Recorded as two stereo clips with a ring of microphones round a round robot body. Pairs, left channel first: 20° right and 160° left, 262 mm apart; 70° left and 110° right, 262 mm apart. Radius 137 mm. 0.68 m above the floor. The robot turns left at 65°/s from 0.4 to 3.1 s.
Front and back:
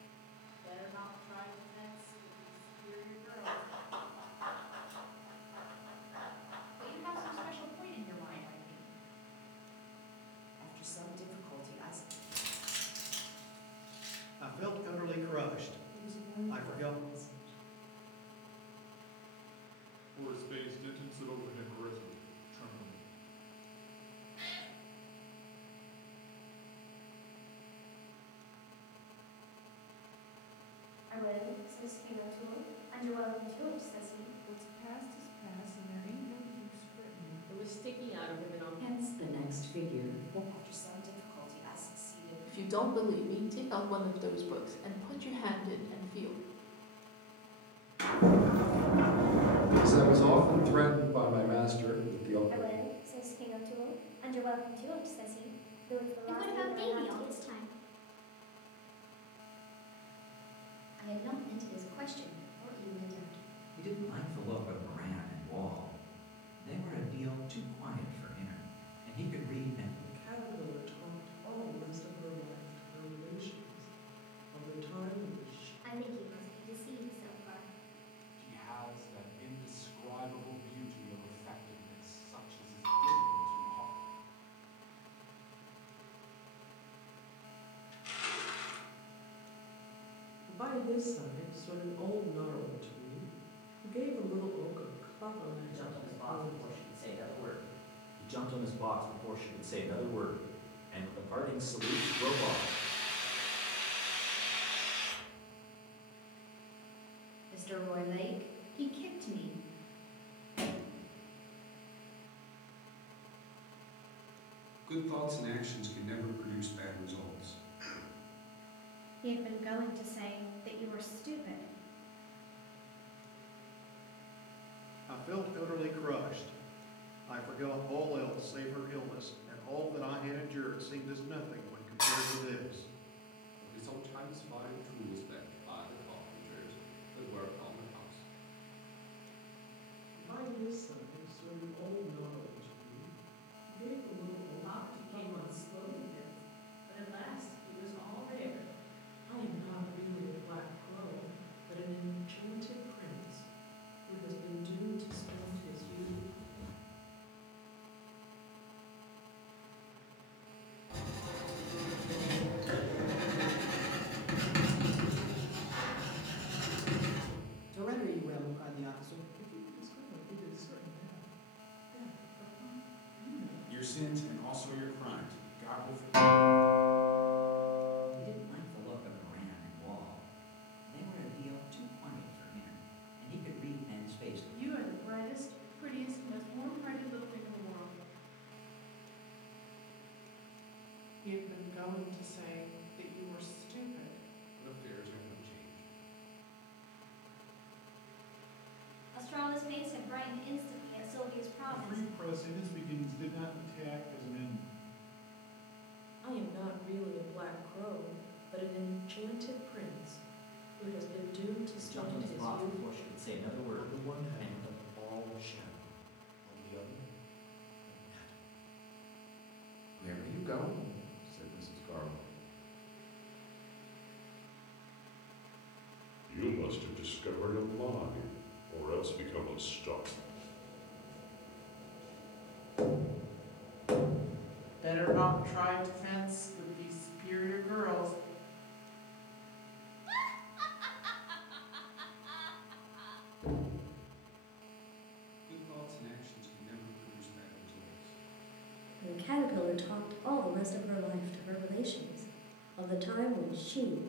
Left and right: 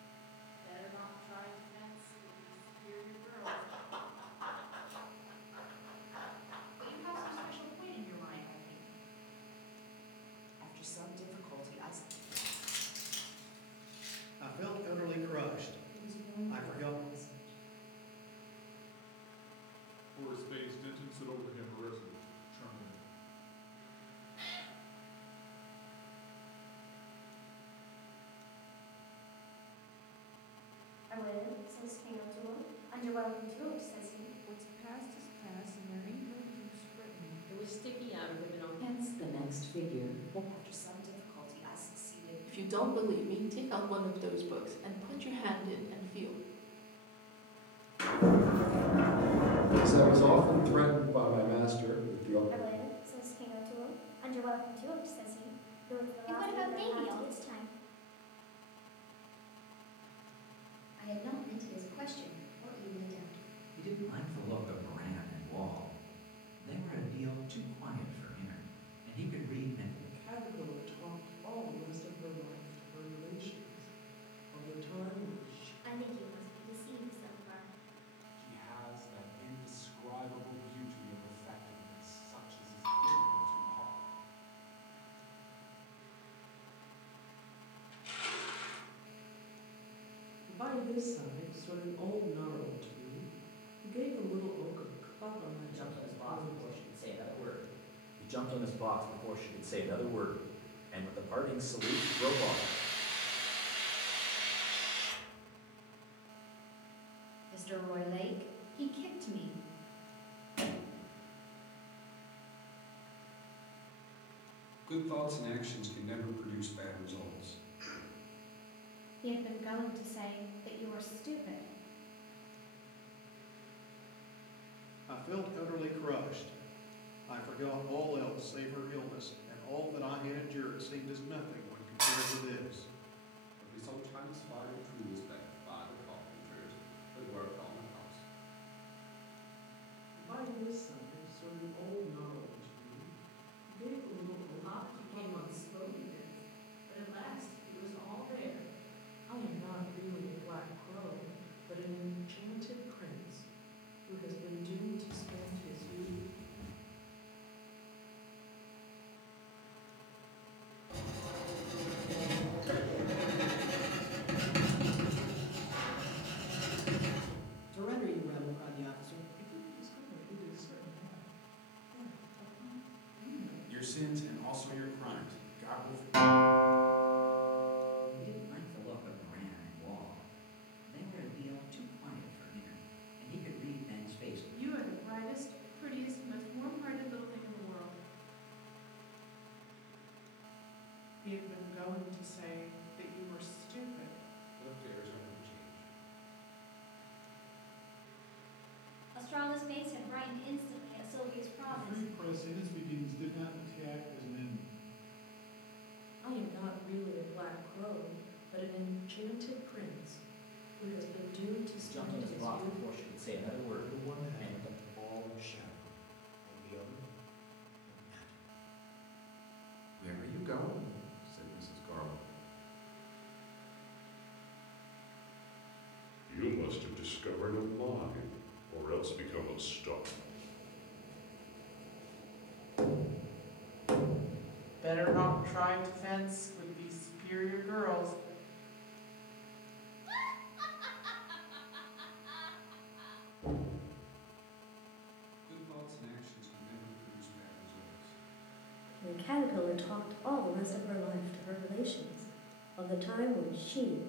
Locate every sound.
0.6 s a woman speaking: 45° left, 1.5 m; by 3.6 s 115° right, 1.5 m
3.4 s running footsteps: 170° left, 1.0 m; by 7.5 s 125° right, 3.5 m
6.8 s a woman speaking: 120° right, 1.6 m
10.6 s a woman speaking: 95° right, 1.0 m
12.1 s crumpling: 120° left, 1.1 m
14.4 s a man speaking: 150° right, 0.7 m
15.9 s a woman speaking: 30° left, 1.0 m
20.2 s a man speaking: 120° left, 0.6 m
24.4 s a cat meowing: 165° right, 1.2 m
31.1 s a woman speaking: 165° left, 1.6 m
34.5 s a woman speaking: 20° right, 0.5 m
37.5 s a woman speaking: 95° left, 0.6 m
38.8 s a woman speaking: 125° left, 1.9 m
40.5 s a woman speaking: 145° right, 1.1 m
42.5 s a woman speaking: 85° right, 0.6 m
48.0 s a sliding door: 115° left, 1.5 m
49.8 s a man speaking: 160° right, 0.9 m
52.5 s a woman speaking: 165° right, 0.8 m
56.3 s a woman speaking: 60° right, 0.8 m
61.0 s a woman speaking: 120° left, 1.1 m
63.8 s a man speaking: 115° right, 1.8 m
69.9 s a woman speaking: straight behind, 1.1 m
75.8 s a woman speaking: 120° right, 1.4 m
78.4 s a man speaking: 120° right, 1.1 m
82.8 s a bell: 140° left, 1.9 m
87.9 s crushing: straight ahead, 0.6 m
90.5 s a woman speaking: 130° right, 0.7 m
95.6 s a man speaking: 100° right, 1.1 m
98.2 s a man speaking: 170° left, 1.6 m
101.8 s a hiss: 110° right, 1.3 m
107.5 s a woman speaking: 120° right, 1.4 m
110.6 s a thud: 120° right, 0.7 m
114.9 s a man speaking: 125° left, 1.0 m
117.8 s a cough: 125° right, 2.0 m
119.2 s a woman speaking: 135° left, 0.5 m
125.1 s a man speaking: 85° left, 0.6 m
132.0 s dishes clattering: 100° right, 1.0 m
133.6 s a man speaking: straight behind, 1.0 m
140.2 s a woman speaking: 165° right, 1.0 m
144.5 s a woman speaking: 115° right, 1.6 m
149.3 s a woman speaking: 175° left, 1.3 m
155.1 s footsteps: 75° left, 0.9 m; by 156.7 s 120° right, 0.7 m
160.9 s writing: 170° right, 1.1 m
167.7 s a man speaking: 100° left, 0.7 m
169.4 s a woman speaking: 130° right, 0.9 m
173.7 s a man speaking: 85° right, 0.9 m
176.1 s a guitar: 155° right, 1.1 m
178.2 s a man speaking: 105° left, 0.9 m
184.5 s a woman speaking: 145° right, 0.8 m
191.2 s a woman speaking: 110° left, 1.0 m
194.6 s a man speaking: 165° right, 1.5 m
199.1 s a woman speaking: 170° right, 1.7 m
201.7 s a man speaking: 145° right, 0.8 m
206.2 s a woman speaking: 70° left, 0.8 m
211.8 s a man speaking: 35° left, 1.1 m
213.8 s a man speaking: 30° left, 0.6 m
220.0 s a man speaking: 95° right, 0.8 m
226.3 s a man speaking: 40° left, 0.7 m
230.1 s tapping: 115° right, 0.8 m
234.8 s a woman speaking: straight ahead, 0.8 m
240.1 s a giggle: 175° left, 0.5 m
243.4 s knocking: 55° right, 0.7 m
245.5 s a man speaking: 125° right, 1.5 m
249.0 s a woman speaking: 150° left, 0.7 m